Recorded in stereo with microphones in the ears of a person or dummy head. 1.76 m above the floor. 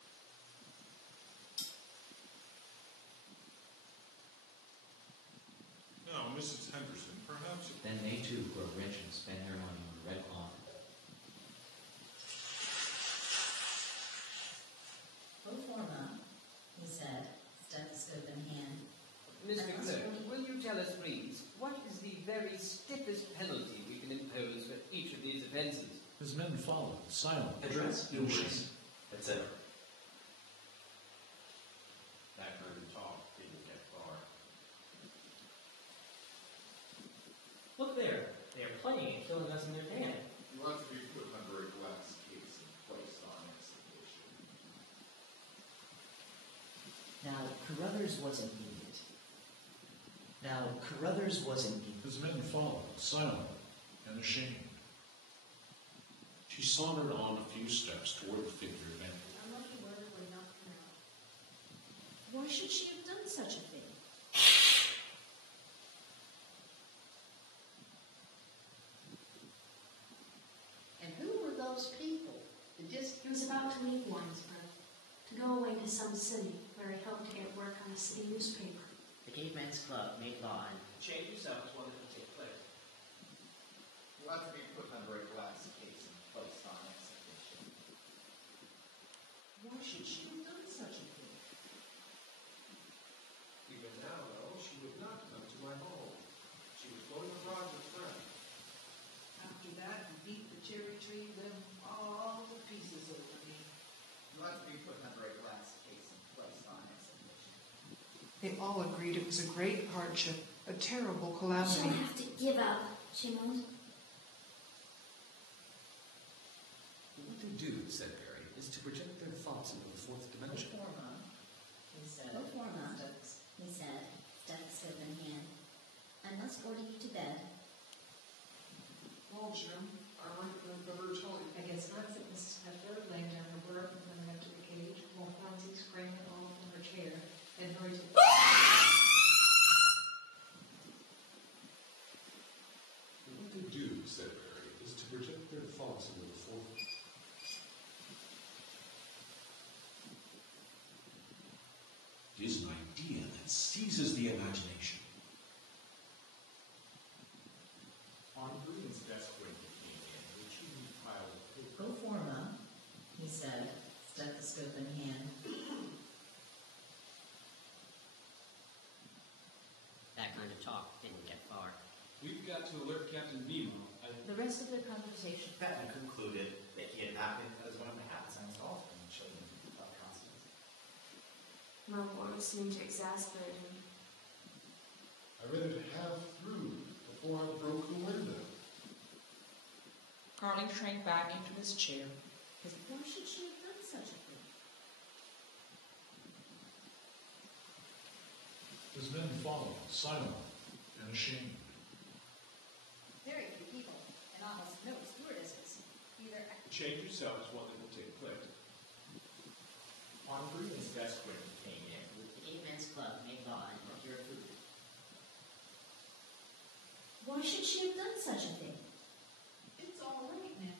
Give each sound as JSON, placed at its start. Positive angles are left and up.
{"t": 1.6, "sound": "cutlery clinking", "side_deg": 45, "distance_m": 1.6}
{"t": 6.0, "sound": "a man speaking", "side_deg": -55, "distance_m": 0.7}
{"t": 7.8, "sound": "a man speaking", "side_deg": -15, "distance_m": 1.0}
{"t": 10.7, "sound": "crumpling", "side_deg": 20, "distance_m": 1.7}
{"t": 15.4, "sound": "a woman speaking", "side_deg": -70, "distance_m": 1.1}
{"t": 19.3, "sound": "a man speaking", "side_deg": 10, "distance_m": 0.6}
{"t": 26.2, "sound": "a man speaking", "side_deg": -65, "distance_m": 0.6}
{"t": 27.6, "sound": "a woman speaking", "side_deg": 20, "distance_m": 1.7}
{"t": 32.4, "sound": "a man speaking", "side_deg": 10, "distance_m": 1.1}
{"t": 37.8, "sound": "a man speaking", "side_deg": 20, "distance_m": 0.9}
{"t": 40.5, "sound": "a man speaking", "side_deg": 20, "distance_m": 1.0}
{"t": 47.2, "sound": "a man speaking", "side_deg": -10, "distance_m": 0.5}
{"t": 50.4, "sound": "a man speaking", "side_deg": 0, "distance_m": 1.1}
{"t": 52.0, "sound": "a man speaking", "side_deg": -65, "distance_m": 0.9}
{"t": 56.5, "sound": "a man speaking", "side_deg": -40, "distance_m": 0.9}
{"t": 59.2, "sound": "a woman speaking", "side_deg": -20, "distance_m": 1.4}
{"t": 62.3, "sound": "a woman speaking", "side_deg": -50, "distance_m": 0.7}
{"t": 64.3, "sound": "a hiss", "side_deg": 20, "distance_m": 2.0}
{"t": 71.0, "sound": "a woman speaking", "side_deg": 0, "distance_m": 1.8}
{"t": 73.2, "sound": "a woman speaking", "side_deg": -5, "distance_m": 2.0}
{"t": 79.3, "sound": "a man speaking", "side_deg": 15, "distance_m": 0.7}
{"t": 80.9, "sound": "a man speaking", "side_deg": -10, "distance_m": 1.9}
{"t": 84.2, "sound": "a man speaking", "side_deg": 15, "distance_m": 1.8}
{"t": 89.6, "sound": "a woman speaking", "side_deg": -15, "distance_m": 2.5}
{"t": 93.7, "sound": "a man speaking", "side_deg": 40, "distance_m": 1.9}
{"t": 99.4, "sound": "a woman speaking", "side_deg": 30, "distance_m": 1.4}
{"t": 104.3, "sound": "a man speaking", "side_deg": 50, "distance_m": 1.1}
{"t": 108.4, "sound": "a woman speaking", "side_deg": 10, "distance_m": 0.8}
{"t": 111.6, "sound": "a woman speaking", "side_deg": 45, "distance_m": 0.9}
{"t": 117.2, "sound": "a man speaking", "side_deg": -60, "distance_m": 0.8}
{"t": 120.4, "sound": "a woman speaking", "side_deg": 15, "distance_m": 1.8}
{"t": 122.3, "sound": "a woman speaking", "side_deg": -55, "distance_m": 0.6}
{"t": 129.3, "sound": "a woman speaking", "side_deg": -15, "distance_m": 1.8}
{"t": 131.5, "sound": "a woman speaking", "side_deg": -10, "distance_m": 1.9}
{"t": 138.2, "sound": "a scream", "side_deg": 35, "distance_m": 0.7}
{"t": 143.2, "sound": "a man speaking", "side_deg": 40, "distance_m": 2.0}
{"t": 146.8, "sound": "a squeak", "side_deg": 5, "distance_m": 1.6}
{"t": 152.4, "sound": "a man speaking", "side_deg": 55, "distance_m": 0.9}
{"t": 158.3, "sound": "a man speaking", "side_deg": 50, "distance_m": 0.8}
{"t": 161.8, "sound": "a woman speaking", "side_deg": -65, "distance_m": 1.2}
{"t": 165.4, "sound": "a cough", "side_deg": 35, "distance_m": 1.4}
{"t": 170.2, "sound": "a man speaking", "side_deg": 80, "distance_m": 0.5}
{"t": 172.2, "sound": "a man speaking", "side_deg": 35, "distance_m": 2.0}
{"t": 174.2, "sound": "a woman speaking", "side_deg": 10, "distance_m": 0.5}
{"t": 175.6, "sound": "a man speaking", "side_deg": -55, "distance_m": 1.1}
{"t": 177.6, "sound": "a man speaking", "side_deg": -50, "distance_m": 1.4}
{"t": 181.9, "sound": "a woman speaking", "side_deg": 55, "distance_m": 0.7}
{"t": 185.4, "sound": "a man speaking", "side_deg": 55, "distance_m": 1.2}
{"t": 190.4, "sound": "a woman speaking", "side_deg": 60, "distance_m": 0.6}
{"t": 192.8, "sound": "a woman speaking", "side_deg": 55, "distance_m": 1.1}
{"t": 198.9, "sound": "a man speaking", "side_deg": 0, "distance_m": 2.0}
{"t": 203.2, "sound": "a woman speaking", "side_deg": 40, "distance_m": 0.7}
{"t": 206.7, "sound": "a man speaking", "side_deg": 40, "distance_m": 1.1}
{"t": 210.3, "sound": "a man speaking", "side_deg": -60, "distance_m": 1.3}
{"t": 212.3, "sound": "a man speaking", "side_deg": -25, "distance_m": 1.8}
{"t": 217.2, "sound": "a woman speaking", "side_deg": -30, "distance_m": 1.1}
{"t": 219.8, "sound": "a woman speaking", "side_deg": 15, "distance_m": 2.0}